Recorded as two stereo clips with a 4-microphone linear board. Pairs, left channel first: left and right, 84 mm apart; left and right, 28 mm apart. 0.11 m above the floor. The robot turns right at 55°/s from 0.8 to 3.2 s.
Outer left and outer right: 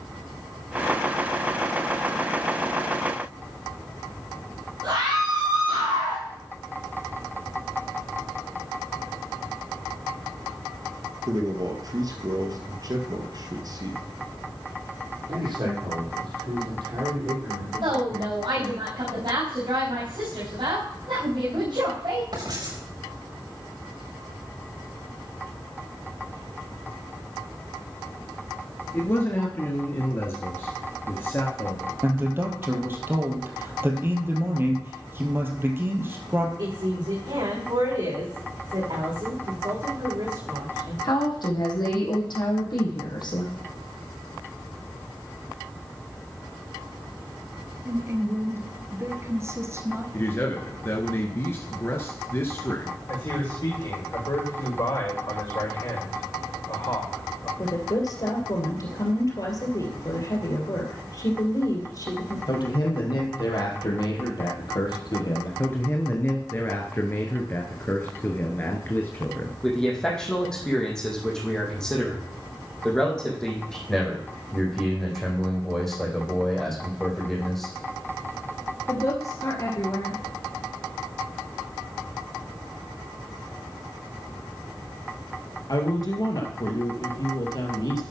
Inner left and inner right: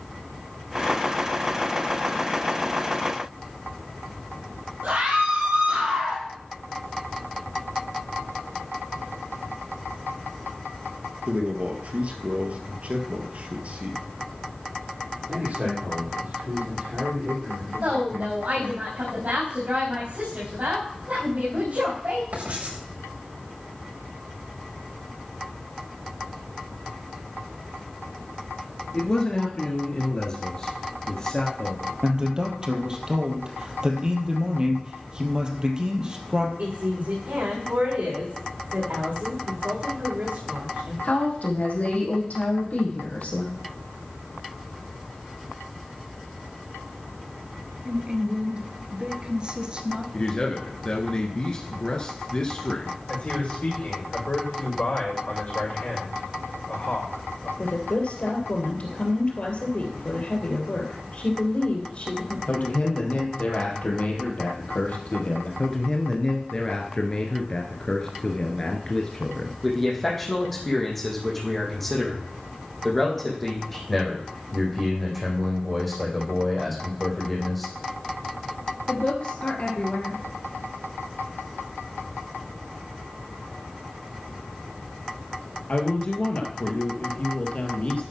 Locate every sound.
4.8 s a scream: 60° right (ahead or behind), 3.5 m
11.3 s a man speaking: 55° right (ahead or behind), 1.8 m
15.3 s a man speaking: 65° right (ahead or behind), 4.5 m
17.8 s a woman speaking: 70° right (ahead or behind), 4.5 m
22.3 s writing: 55° right (ahead or behind), 7.5 m
28.9 s a man speaking: 30° left (ahead or behind), 1.6 m
32.0 s a man speaking: 30° right (ahead or behind), 3 m
36.6 s a woman speaking: 65° right (ahead or behind), 7 m
41.0 s a woman speaking: 60° left (ahead or behind), 4 m
47.9 s a woman speaking: 35° right (ahead or behind), 1.6 m
50.1 s a man speaking: 30° left (ahead or behind), 1.5 m
53.1 s a man speaking: 60° left (ahead or behind), 5.5 m
57.6 s a woman speaking: 50° left (ahead or behind), 3 m
62.5 s a man speaking: 60° left (ahead or behind), 3.5 m
65.6 s a man speaking: 25° left (ahead or behind), 1.4 m
69.6 s a man speaking: 5° left (ahead or behind), 3.5 m
73.9 s a man speaking: 5° left (ahead or behind), 4 m
78.9 s a woman speaking: 45° left (ahead or behind), 1.8 m
85.7 s a woman speaking: 50° left (ahead or behind), 2 m